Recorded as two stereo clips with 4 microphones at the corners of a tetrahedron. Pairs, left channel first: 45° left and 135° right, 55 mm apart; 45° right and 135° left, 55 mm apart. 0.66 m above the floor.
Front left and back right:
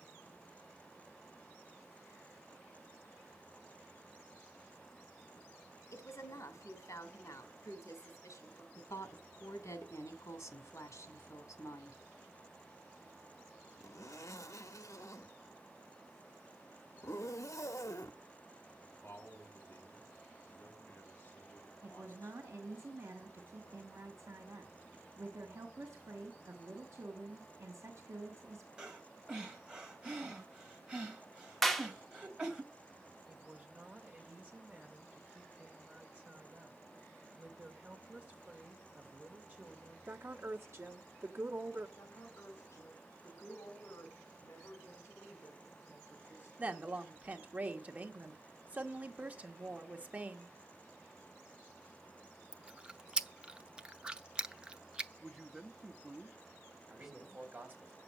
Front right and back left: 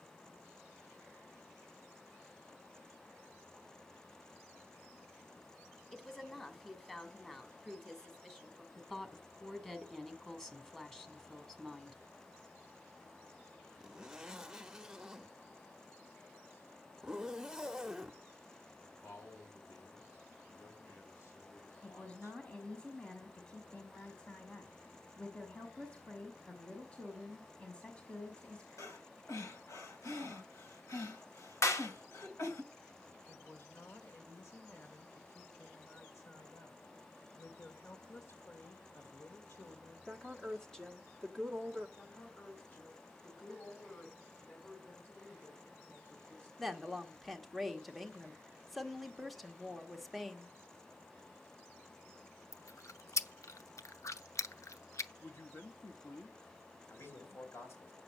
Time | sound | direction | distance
5.9 | a woman speaking | 35° left | 2 m
8.8 | a woman speaking | 30° left | 2.5 m
13.8 | a zipper | 55° left | 0.6 m
19.0 | a man speaking | 15° right | 4 m
21.8 | a woman speaking | 110° right | 2 m
28.8 | breathing | 60° right | 3 m
31.6 | a clap | 45° right | 1.3 m
33.3 | a woman speaking | 75° right | 2 m
40.1 | a woman speaking | 120° right | 1.5 m
42.0 | a woman speaking | 5° left | 3 m
46.6 | a woman speaking | 135° right | 1.2 m
52.5 | chewing | 65° right | 0.7 m
55.2 | a man speaking | 55° right | 1.3 m
56.9 | a man speaking | 75° right | 4 m